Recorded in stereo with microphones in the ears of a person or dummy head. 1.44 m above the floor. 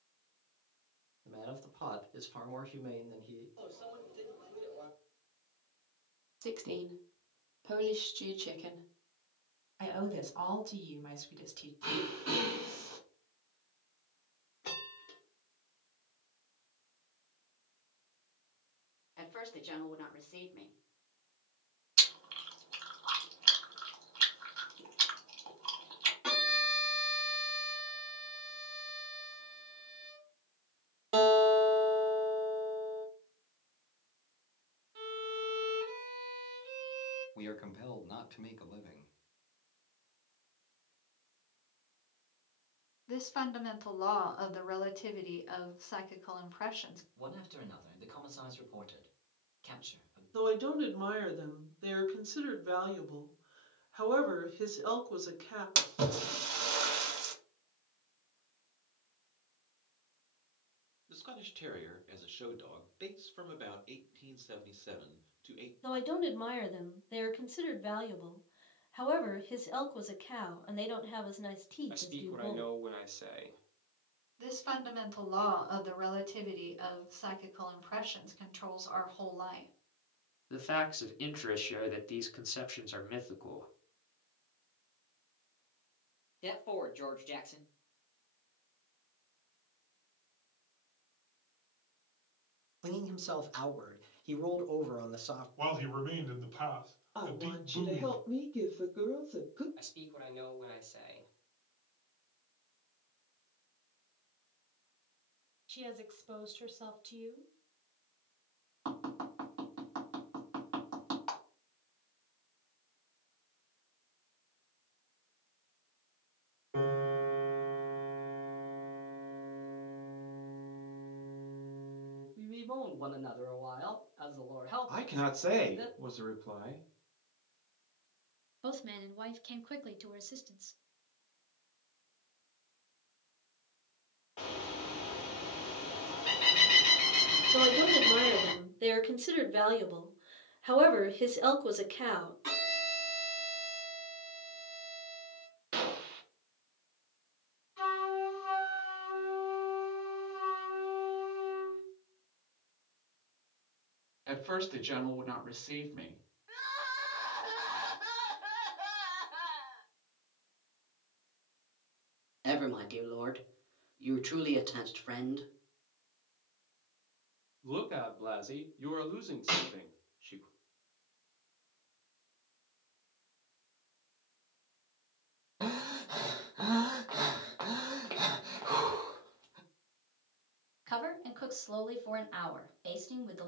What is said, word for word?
The man of the pot is far more humane than he... sixteen. Polish stewed chicken. I owe this all to you, my sweetest teacher. At first, the general would not receive me. We are compelled not to make a living. This fundamental law of the relativity of psychical impressions. One after another, the commissars reported. Capture. Though I don't admire them, they are considered valuable. However, his elk was a cow. The Scottish Terrier, as a show dog, dates from about eighteen seventy-seven to eight. Though I don't admire them, they are considered valuable. However, his elk was a cow, and they don't have as nice teeth as do wolves. I speak what I know when I say. This fundamental law of the relativity of psychical impressions controls our whole life. The facts of interest show that these conceptions are mythical. Step forward, George Jackson. Flinging himself outward, he rolled over on the soft... While he remained in the path, I want you boom. to help me give the girls a good... I speak what I know when I say. She has exposed herself to you? We bemoaned one another a while, as the Lord helped us. I cannot say, was the reply. Both man and wife came quickly to her assistance. Though I don't admire them, they are considered valuable. However, his elk was a cow. At first, the general would not receive me. Ever, my dear lord. You are truly a attached friend. Look out, Blasey. You are losing something. She... Cover and cook slowly for an hour, basting with the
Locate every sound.
1.2 s a man speaking: 50° right (ahead or behind), 0.9 m
3.6 s a microwave: 85° right, 1.3 m
6.4 s a woman speaking: 75° right (ahead or behind), 0.8 m
9.8 s a woman speaking: 90° right, 1.5 m
11.8 s throat clearing: 55° right (ahead or behind), 1.6 m
14.6 s a bell: 50° left (ahead or behind), 0.8 m
19.2 s a woman speaking: 55° left (ahead or behind), 0.9 m
22.0 s chewing: 80° right, 1.5 m
26.2 s a violin: 5° right (ahead or behind), 0.8 m
31.1 s a guitar: 30° right (ahead or behind), 0.7 m
35.0 s a violin: 55° right (ahead or behind), 0.6 m
37.4 s a man speaking: 50° left (ahead or behind), 0.6 m
43.1 s a woman speaking: 65° left (ahead or behind), 0.6 m
47.2 s a man speaking: 80° right, 1.4 m
50.3 s a woman speaking: 70° right (ahead or behind), 1.0 m
55.8 s a splash: 85° right, 0.7 m
61.1 s a man speaking: 40° right (ahead or behind), 0.7 m
65.8 s a woman speaking: 10° left (ahead or behind), 0.6 m
71.9 s a man speaking: 75° right (ahead or behind), 0.7 m
74.4 s a woman speaking: 80° right, 1.4 m
80.5 s a man speaking: 80° left, 0.8 m
86.4 s a man speaking: 40° left (ahead or behind), 0.7 m
92.8 s a man speaking: 85° right, 0.7 m
95.6 s a man speaking: 75° right (ahead or behind), 1.3 m
97.2 s a woman speaking: 5° right (ahead or behind), 0.8 m
99.8 s a man speaking: 80° right, 1.4 m
105.7 s a woman speaking: 35° right (ahead or behind), 1.2 m
108.8 s tapping: 55° right (ahead or behind), 1.1 m
111.3 s a clap: 5° left (ahead or behind), 1.1 m
116.7 s a piano: 40° right (ahead or behind), 1.2 m
122.4 s a man speaking: 60° right (ahead or behind), 0.6 m
124.9 s a man speaking: 65° right (ahead or behind), 0.7 m
128.6 s a woman speaking: 55° right (ahead or behind), 0.6 m
134.4 s a bird: 35° left (ahead or behind), 0.8 m
137.5 s a woman speaking: 35° right (ahead or behind), 0.7 m
142.4 s a violin: 45° right (ahead or behind), 1.8 m
145.7 s a gunshot: 55° right (ahead or behind), 0.6 m
147.8 s a flute: 5° left (ahead or behind), 1.7 m
154.3 s a woman speaking: 65° right (ahead or behind), 1.1 m
156.5 s crying: 10° right (ahead or behind), 0.6 m
162.4 s a man speaking: 75° right (ahead or behind), 1.2 m
167.6 s a woman speaking: 50° right (ahead or behind), 0.8 m
169.5 s a snare drum: 55° right (ahead or behind), 1.5 m
175.6 s breathing: 20° right (ahead or behind), 0.5 m
180.9 s a woman speaking: 65° right (ahead or behind), 1.2 m